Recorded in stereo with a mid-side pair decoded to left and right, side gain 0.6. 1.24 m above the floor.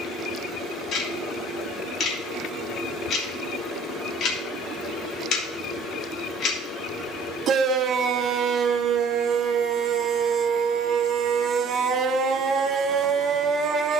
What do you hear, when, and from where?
0.9 s ticking: 45° left, 3 m
7.5 s a shout: 50° right, 1.3 m